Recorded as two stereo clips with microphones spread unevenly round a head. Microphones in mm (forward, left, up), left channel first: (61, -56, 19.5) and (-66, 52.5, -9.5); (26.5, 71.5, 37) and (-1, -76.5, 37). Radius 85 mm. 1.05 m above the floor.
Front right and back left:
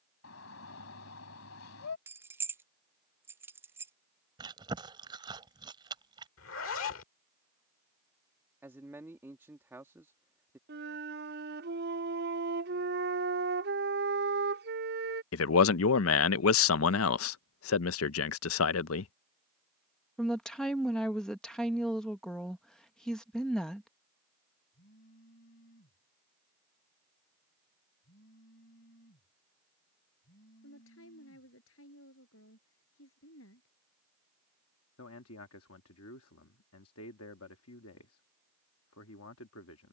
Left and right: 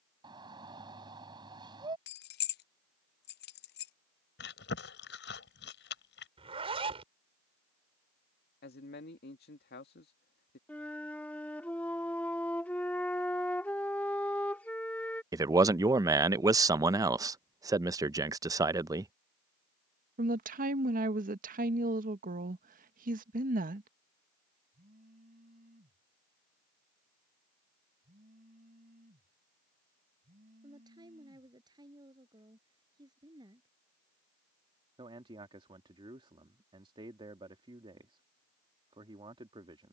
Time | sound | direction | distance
0.2 | a shout | 40° right | ?
2.1 | keys jangling | 60° left | ?
4.4 | chewing | 70° left | ?
6.4 | a zipper | 45° right | ?
8.6 | a man speaking | 60° left | ?
10.7 | a flute | 160° left | ?
15.3 | a man speaking | 30° right | ?
20.2 | a woman speaking | 130° right | ?
24.7 | a phone buzzing | 65° right | ?
30.6 | a woman speaking | 35° right | ?
35.0 | a man speaking | 40° right | ?